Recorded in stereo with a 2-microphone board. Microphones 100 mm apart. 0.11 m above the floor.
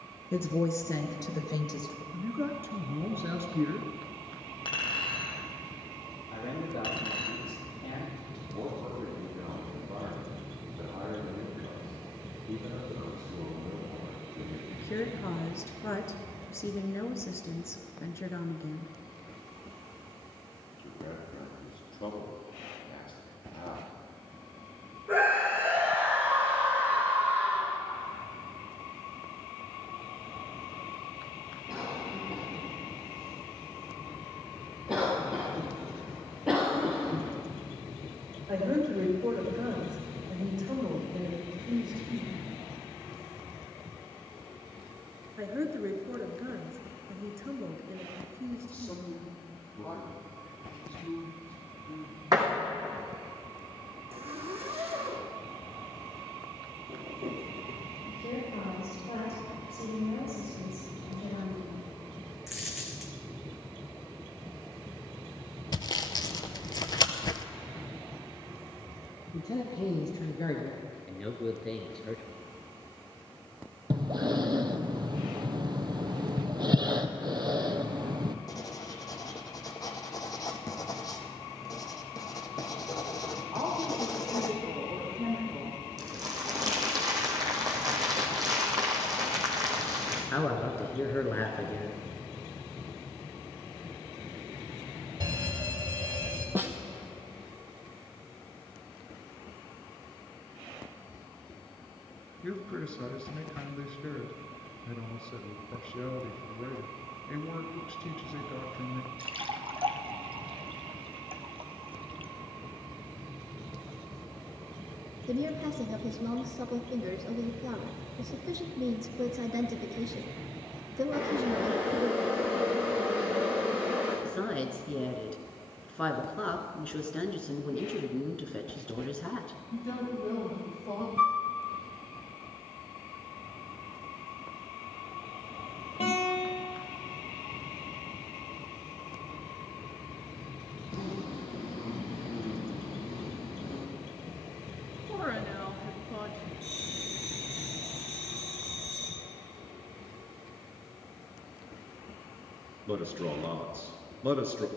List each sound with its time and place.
0.3 s a woman speaking: 25° left (ahead or behind), 1.4 m; by 2.0 s 50° left (ahead or behind), 1.9 m
2.1 s a man speaking: 25° right (ahead or behind), 1.3 m
4.7 s a clink: 60° left (ahead or behind), 2.5 m
6.3 s a man speaking: 60° left (ahead or behind), 5 m
8.5 s a man speaking: 40° right (ahead or behind), 4 m
14.7 s a woman speaking: 30° left (ahead or behind), 1.2 m
20.8 s a man speaking: 55° left (ahead or behind), 3 m
25.1 s a scream: 20° right (ahead or behind), 5.5 m
31.7 s a cough: 10° right (ahead or behind), 3.5 m
38.5 s a woman speaking: 40° right (ahead or behind), 6 m
45.4 s a woman speaking: 30° right (ahead or behind), 1.4 m
48.6 s a man speaking: 15° left (ahead or behind), 4 m
52.3 s a door slam: 40° right (ahead or behind), 4 m
54.1 s a zipper: 80° right, 3 m
58.0 s a woman speaking: 75° left (ahead or behind), 7 m
62.5 s a dropped coin: 5° right (ahead or behind), 1.6 m
65.7 s sawing: 45° left (ahead or behind), 0.8 m
69.3 s a man speaking: 40° left (ahead or behind), 1.5 m
71.1 s a man speaking: 5° left (ahead or behind), 1.4 m
73.9 s breathing: 45° right (ahead or behind), 0.9 m
78.5 s writing: 40° left (ahead or behind), 1.6 m
83.5 s a woman speaking: 40° right (ahead or behind), 3.5 m
86.0 s crumpling: 40° right (ahead or behind), 3.5 m
90.3 s a man speaking: 25° left (ahead or behind), 1.4 m
95.2 s a fire alarm: 45° right (ahead or behind), 3.5 m
96.5 s a snare drum: 25° right (ahead or behind), 1.1 m
102.4 s a man speaking: 10° left (ahead or behind), 1.4 m
109.2 s a splash: 65° right (ahead or behind), 0.8 m
115.3 s a woman speaking: 35° right (ahead or behind), 1.3 m
121.1 s boiling: 15° right (ahead or behind), 6.5 m
124.2 s a woman speaking: 10° left (ahead or behind), 1.5 m
129.7 s a woman speaking: 30° left (ahead or behind), 6 m
131.2 s a flute: 20° right (ahead or behind), 3.5 m
136.0 s a guitar: 85° left, 4 m
140.8 s a zipper: 60° left (ahead or behind), 6.5 m
145.1 s a woman speaking: 15° left (ahead or behind), 1.1 m
146.6 s a bell: 10° left (ahead or behind), 4.5 m
152.9 s a man speaking: 20° right (ahead or behind), 1.3 m